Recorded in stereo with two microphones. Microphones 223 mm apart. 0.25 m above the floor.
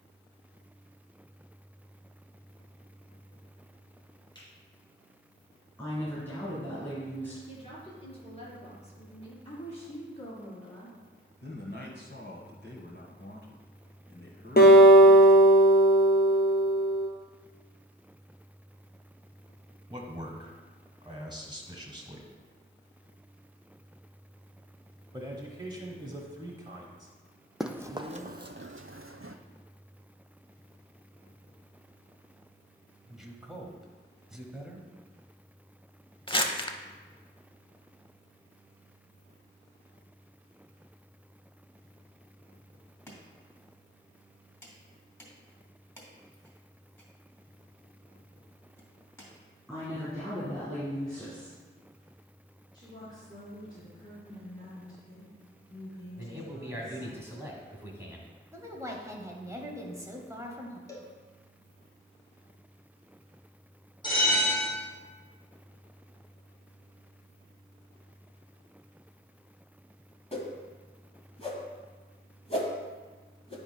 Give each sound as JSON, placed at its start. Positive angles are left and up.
{"t": 4.3, "sound": "a finger snap", "side_deg": 20, "distance_m": 3.5}
{"t": 5.8, "sound": "a woman speaking", "side_deg": 10, "distance_m": 3.0}
{"t": 7.5, "sound": "a woman speaking", "side_deg": 30, "distance_m": 3.5}
{"t": 9.4, "sound": "a woman speaking", "side_deg": 30, "distance_m": 1.8}
{"t": 11.4, "sound": "a man speaking", "side_deg": 55, "distance_m": 1.6}
{"t": 14.6, "sound": "a guitar", "side_deg": 45, "distance_m": 1.7}
{"t": 19.9, "sound": "a man speaking", "side_deg": -20, "distance_m": 1.6}
{"t": 25.1, "sound": "a man speaking", "side_deg": -20, "distance_m": 0.9}
{"t": 27.6, "sound": "running footsteps", "side_deg": 0, "distance_m": 0.6}
{"t": 33.1, "sound": "a man speaking", "side_deg": -5, "distance_m": 1.1}
{"t": 36.3, "sound": "crumpling", "side_deg": 20, "distance_m": 0.6}
{"t": 43.1, "sound": "chopping", "side_deg": 10, "distance_m": 2.0}
{"t": 49.7, "sound": "a woman speaking", "side_deg": 5, "distance_m": 3.0}
{"t": 52.7, "sound": "a woman speaking", "side_deg": 20, "distance_m": 3.0}
{"t": 56.2, "sound": "a man speaking", "side_deg": -10, "distance_m": 1.9}
{"t": 58.5, "sound": "a woman speaking", "side_deg": -15, "distance_m": 1.1}
{"t": 60.9, "sound": "a cowbell", "side_deg": 15, "distance_m": 1.4}
{"t": 64.0, "sound": "a bell", "side_deg": 20, "distance_m": 3.5}
{"t": 70.3, "sound": "a whoosh", "side_deg": 25, "distance_m": 1.4}